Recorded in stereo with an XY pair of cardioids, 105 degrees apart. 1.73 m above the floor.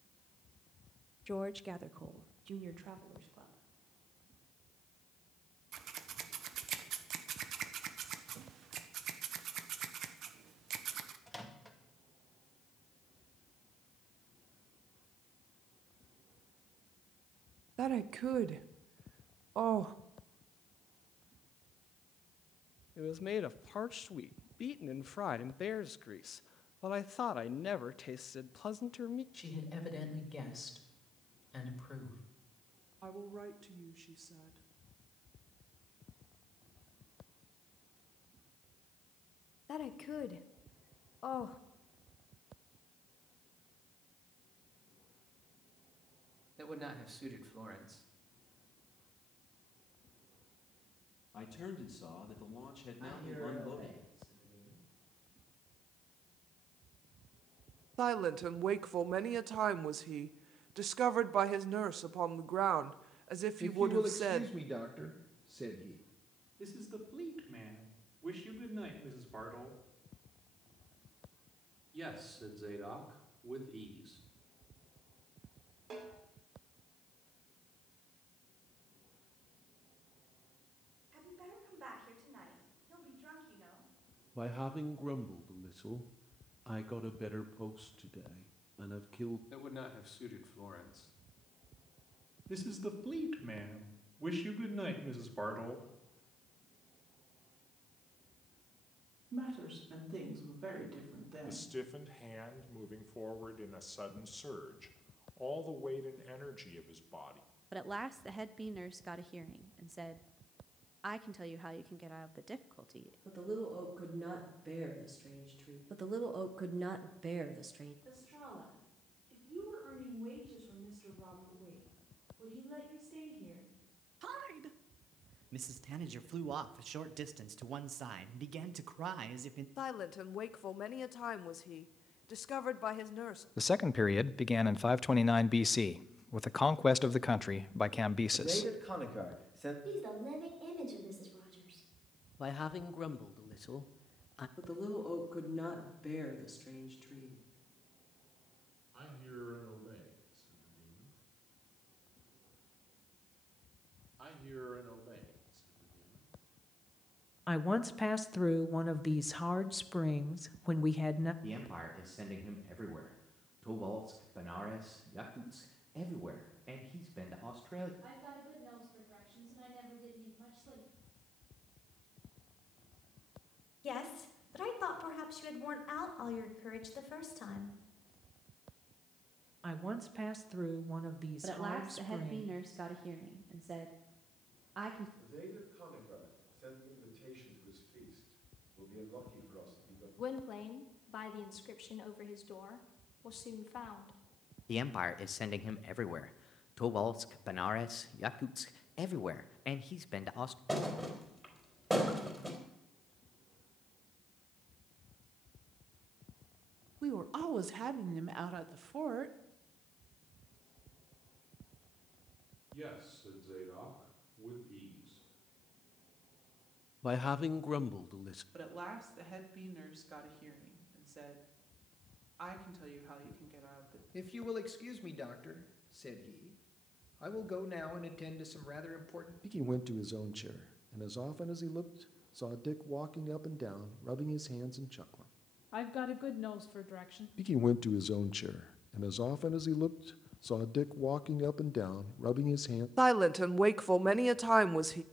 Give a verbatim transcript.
George Gathercole, Junior Travelers Club. That I could. Oh. It was made of parched wheat, beaten and fried in bear's grease, but I thought I never tasted pleasanter meat. She had evidently guessed and approved. I will write to you, she said. That I could. Oh. That would not have suited Florence. I turned and saw that the launch had now been unloaded. Silent and wakeful many a time was he, discovered by his nurse upon the ground, as if he if would have said, "Excuse me, doctor," said he. "This is the fleet, man. Wish you good night, Missus Bartle." "Yes," said Zadok, with ease. By having grumbled a little, I got a better post today, and have killed... That would not have suited Florence. "This is the fleet, ma'am. Wish you good night, Missus Bartle." Matters and things were very different then. The stiffened hand moving forward in a sudden surge, all the weight and energy of his body. But at last the head bee nurse got a hearing and said, "I can tell you how you can get out of the difficulty." But the little oak could not bear the strange tree. But the little oak could not bear the strange. Estralla, if you were earning wages from Mister Robert Waite, would he let you stay here? Hide! Missus Tanager flew off a short distance to one side and began to cry as if in... Silent and wakeful many a time was he, discovered by his nurse. The second period began in five twenty-nine B C with the conquest of the country by Cambyses. Native Conachar sent... He's the living image of Missus Rogers. By having grumbled a little, I... But the little oak could not bear the strange tree. "I hear and obey," said the demon. "I hear and obey," said the demon. "I once passed through one of these hard springs when we had no... The Empire is sending him everywhere. Tobolsk, Benares, Yakutsk, everywhere. And he's been to Australia. I've got a good nose for directions, and I never did need much sleep." "Yes, but I thought perhaps you had worn out all your courage the first time." "I once passed through one of these But at last the head bee nurse got a hearing and said, "I can..." "David Conachar sent an invitation to his feast. It will be unlucky for us to be done." Gwynplaine, by the inscription over his door, was soon found. The Empire is sending him everywhere. Tobolsk, Benares, Yakutsk, everywhere. And he's been to Australia. "We were always having them out at the fort." "Yes," said Zadok, with ease. By having grumbled a little. But at last the head bee nurse got a hearing and said, "I can tell you how you can get out of it." "If you will excuse me, doctor," said he, "I will go now and attend to some rather important..." He went to his own chair, and as often as he looked, saw Dick walking up and down, rubbing his hands and chuckling. "I've got a good nose for direction." He went to his own chair, and as often as he looked, saw Dick walking up and down, rubbing his hands. Silent and wakeful many a time was he.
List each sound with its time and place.
1.3 s a woman speaking: 20° left, 0.8 m; by 3.6 s 75° right, 3 m
5.7 s scissors: 70° right, 1.1 m
11.3 s a microwave: 5° right, 2 m
17.8 s a woman speaking: 65° right, 0.9 m
23.0 s a man speaking: 55° left, 0.5 m
29.3 s a woman speaking: 25° left, 3 m
33.0 s a woman speaking: 45° right, 2 m
39.7 s a woman speaking: 60° left, 1.3 m
46.6 s a man speaking: 30° right, 3 m
51.3 s a man speaking: 50° left, 2.5 m
53.0 s a man speaking: 50° right, 6 m
58.0 s a woman speaking: 65° right, 0.8 m
63.6 s a man speaking: 20° right, 1.7 m
66.6 s a man speaking: 35° right, 5 m
71.9 s a man speaking: 30° right, 4.5 m
75.9 s a snare drum: 60° right, 6.5 m
81.1 s a woman speaking: 55° right, 7 m
84.3 s a man speaking: 5° right, 0.9 m
89.5 s a man speaking: 45° left, 3 m
92.5 s a man speaking: 20° right, 3.5 m
99.3 s a woman speaking: 55° right, 4.5 m
101.5 s a man speaking: 5° left, 1.8 m
107.7 s a woman speaking: 20° right, 0.7 m
113.2 s a woman speaking: 30° right, 3.5 m
115.9 s a woman speaking: 40° right, 1.5 m
118.0 s a woman speaking: 40° right, 5 m
124.2 s a man speaking: 65° right, 1.1 m
129.8 s a woman speaking: 60° left, 0.8 m
133.6 s a man speaking: 25° left, 0.6 m
138.3 s a man speaking: 15° right, 3.5 m
139.8 s a woman speaking: 55° right, 7 m
142.4 s a man speaking: 40° left, 1.2 m
144.6 s a woman speaking: 15° left, 3 m
148.9 s a man speaking: 40° right, 8.5 m
154.2 s a man speaking: 45° right, 4 m
157.5 s a woman speaking: 10° left, 1.1 m
161.4 s a man speaking: 20° right, 2 m
168.0 s a woman speaking: 70° right, 5 m
173.8 s a woman speaking: 60° left, 3.5 m
179.6 s a woman speaking: 30° right, 1.9 m
181.4 s a woman speaking: 40° right, 1.6 m
185.2 s a man speaking: 55° right, 9 m
190.2 s a woman speaking: 60° left, 2.5 m
194.7 s a man speaking: 50° left, 0.9 m
200.7 s a thud: 10° right, 4 m
207.0 s a woman speaking: 55° right, 1.2 m
212.7 s a man speaking: 45° right, 4.5 m
217.0 s a man speaking: 35° left, 0.7 m
218.5 s a woman speaking: 45° right, 3 m
224.1 s a man speaking: 20° left, 2.5 m
229.4 s a man speaking: 15° right, 1.1 m
235.7 s a woman speaking: 70° left, 0.9 m
237.4 s a man speaking: 45° left, 0.7 m
243.0 s a woman speaking: 15° right, 0.7 m